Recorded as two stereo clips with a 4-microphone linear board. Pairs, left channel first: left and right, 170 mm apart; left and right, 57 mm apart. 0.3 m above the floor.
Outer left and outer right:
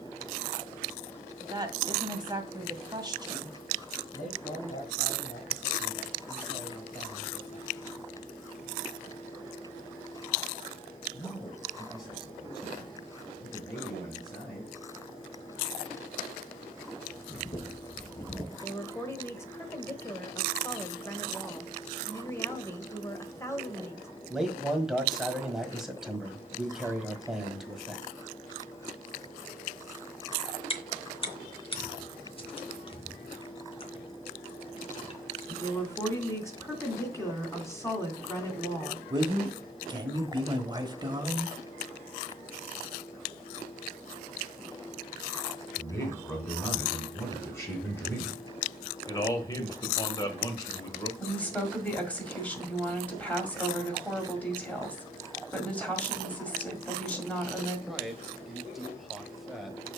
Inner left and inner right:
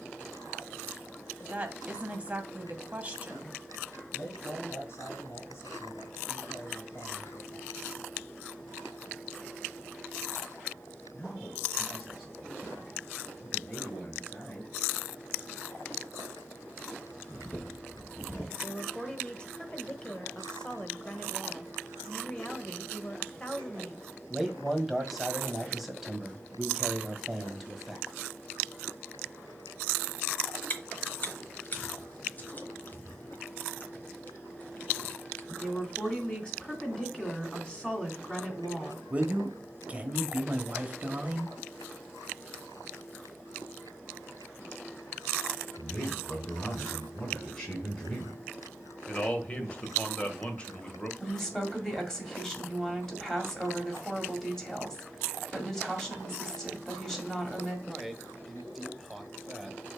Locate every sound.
1.4 s a woman speaking: 25° right (ahead or behind), 1.4 m
4.1 s a man speaking: 55° left (ahead or behind), 2.5 m
11.1 s a man speaking: 25° left (ahead or behind), 4 m
17.1 s breathing: 45° left (ahead or behind), 2.5 m
18.5 s a woman speaking: 20° left (ahead or behind), 1.0 m
24.3 s a man speaking: 5° right (ahead or behind), 1.4 m
30.7 s chewing: 35° left (ahead or behind), 1.1 m
35.5 s a woman speaking: 20° left (ahead or behind), 2 m
39.1 s a man speaking: 25° right (ahead or behind), 1.0 m
45.8 s a man speaking: 15° left (ahead or behind), 3 m
49.1 s a man speaking: 25° left (ahead or behind), 1.2 m
51.2 s a woman speaking: 10° left (ahead or behind), 1.9 m
57.9 s a man speaking: centre (ahead or behind), 1.1 m